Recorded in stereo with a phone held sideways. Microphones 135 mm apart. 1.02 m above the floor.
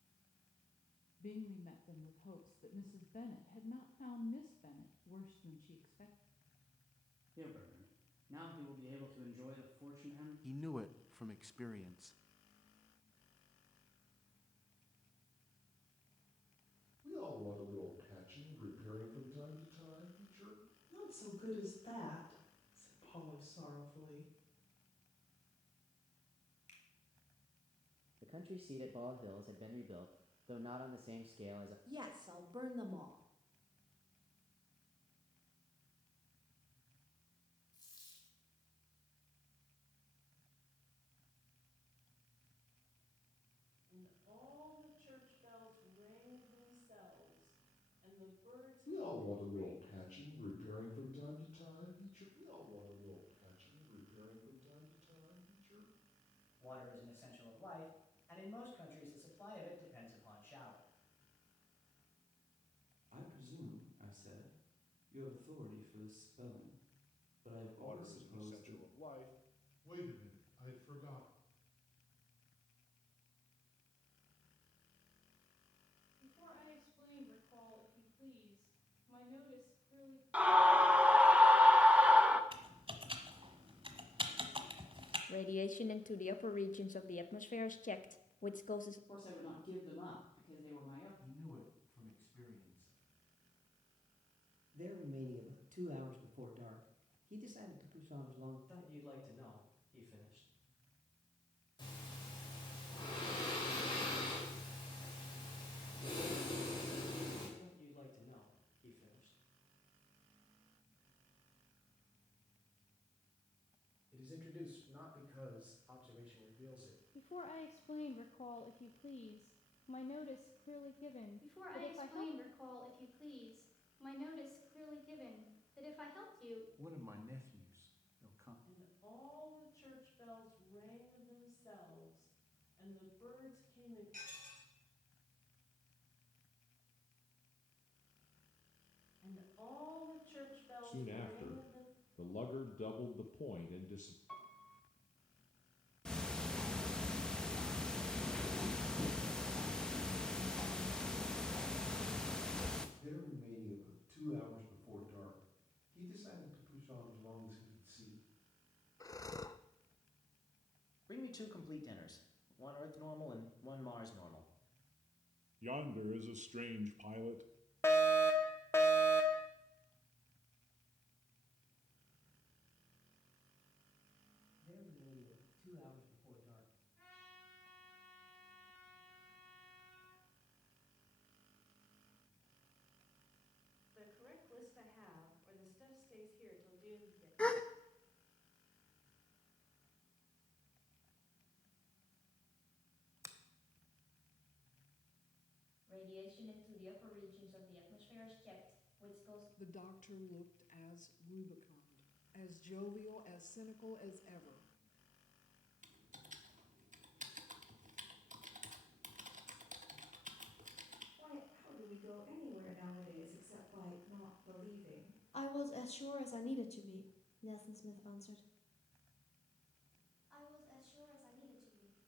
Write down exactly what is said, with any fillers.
Bingley met them with hopes that Missus Bennet had not found Miss Bennet worse than she expected. Here, Bernard. Now he will be able to enjoy the fortune and... He knew it from experience. We all want a little patching, repairing from time to time, teacher. Not so good as that, said Paula sorrowfully. The country seat at Bald Hills had been rebuilt, though not on the same scale as a... Yes, I'll burn them all. And all the church bells rang themselves, and the birds... We all want a little patching, repairing from time to time, teacher. We all want a little patching, repairing from time to time, teacher. Water is an essential of life, and in most countries the supply of it depends upon shower. I presume, I said, you have authority for this spelling, but I have always supposed essential that... of life. Wait a minute, I had forgotten. Before I explain, recall, if you please, my notice clearly... Radiation into the upper regions of the atmosphere is checked, which causes... Of course I would not give them up, because they were my own. He knew it from experience. There remaining about two hours before dark, he decided to push on as long... Thought you'd like to know, he finished. Thought you'd like to know, he finished. It is introduced not because observation reveals it. Before I explain, recall, if you please, my notice clearly given. Before I explain, I recall, if you please, my notice clearly given, that if I helped you... One of my nephews, they'll come. And all the church bells rang themselves, and the birds came in... And all the church bells... Soon after, the lugger doubled the point and dis... There remaining about two hours before dark, he decided to push on as long as he could see. Bring me two complete dinners, one Earth normal and one Mars normal. Yonder is a strange pilot. There remaining about two hours before dark. The correct list I have, or the stuff stays here till doomsday. Radiation into the upper regions of the atmosphere is checked, which goes... The doctor looked as rubicund, as jovial, as cynical as ever. How do we go anywhere nowadays except by not believing? I was as sure as I needed to be, Nathan Smith answered. I was as sure as I needed to be.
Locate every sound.
1.2 s a woman speaking: 80° left, 1.0 m
7.4 s a man speaking: 25° right (ahead or behind), 1.8 m
10.4 s a man speaking: centre (ahead or behind), 0.7 m
17.0 s a man speaking: 15° right (ahead or behind), 4.5 m
20.9 s a woman speaking: 45° left (ahead or behind), 4 m
26.7 s a finger snap: 60° left (ahead or behind), 2 m
28.2 s a man speaking: 45° right (ahead or behind), 0.8 m
31.9 s a woman speaking: 35° right (ahead or behind), 1.9 m
37.7 s a dropped coin: 30° left (ahead or behind), 2.5 m
43.9 s a woman speaking: 80° right, 5 m
48.9 s a man speaking: 80° left, 2.5 m
52.4 s a man speaking: 60° right (ahead or behind), 3.5 m
56.6 s a man speaking: 15° left (ahead or behind), 6 m
63.1 s a man speaking: 80° right, 3 m
67.8 s a man speaking: 60° left (ahead or behind), 1.4 m
69.8 s a man speaking: 35° left (ahead or behind), 5 m
76.2 s a woman speaking: 30° left (ahead or behind), 4.5 m
80.3 s a scream: 10° right (ahead or behind), 1.0 m
82.5 s typing on a keyboard: 40° right (ahead or behind), 1.1 m
85.3 s a woman speaking: 75° left (ahead or behind), 0.9 m
89.1 s a woman speaking: 40° left (ahead or behind), 2.5 m
91.2 s a man speaking: 15° left (ahead or behind), 6 m
94.7 s a man speaking: 75° right (ahead or behind), 2 m
98.7 s a man speaking: centre (ahead or behind), 5.5 m
101.8 s breathing: 35° left (ahead or behind), 4 m
107.6 s a man speaking: 75° left (ahead or behind), 3.5 m
114.1 s a man speaking: 10° right (ahead or behind), 3 m
117.2 s a woman speaking: 55° left (ahead or behind), 0.7 m
121.4 s a woman speaking: 5° left (ahead or behind), 4 m
126.8 s a man speaking: 20° right (ahead or behind), 1.9 m
128.7 s a woman speaking: 25° left (ahead or behind), 5 m
134.1 s dishes clattering: 90° right, 3.5 m
139.2 s a woman speaking: 15° left (ahead or behind), 5 m
140.8 s a man speaking: 70° left (ahead or behind), 0.9 m
144.3 s a piano: centre (ahead or behind), 3 m
146.1 s ticking: 5° left (ahead or behind), 1.0 m
153.0 s a man speaking: 15° right (ahead or behind), 5.5 m
159.0 s breathing: 25° left (ahead or behind), 0.5 m
161.1 s a man speaking: 30° left (ahead or behind), 1.7 m
165.6 s a man speaking: 65° right (ahead or behind), 1.0 m
167.8 s a fire alarm: 20° left (ahead or behind), 1.1 m
174.6 s a man speaking: centre (ahead or behind), 6.5 m
177.0 s a trumpet: 15° left (ahead or behind), 6.5 m
183.9 s a woman speaking: 5° right (ahead or behind), 4 m
187.4 s a gasp: 10° left (ahead or behind), 0.8 m
193.2 s a finger snap: 20° right (ahead or behind), 0.9 m
195.9 s a woman speaking: 5° right (ahead or behind), 6 m
199.6 s a woman speaking: 70° left (ahead or behind), 1.1 m
205.8 s typing on a keyboard: 70° right (ahead or behind), 1.0 m
211.2 s a woman speaking: 90° right, 3.5 m
215.3 s a woman speaking: 55° left (ahead or behind), 1.4 m
220.3 s a woman speaking: 5° right (ahead or behind), 6 m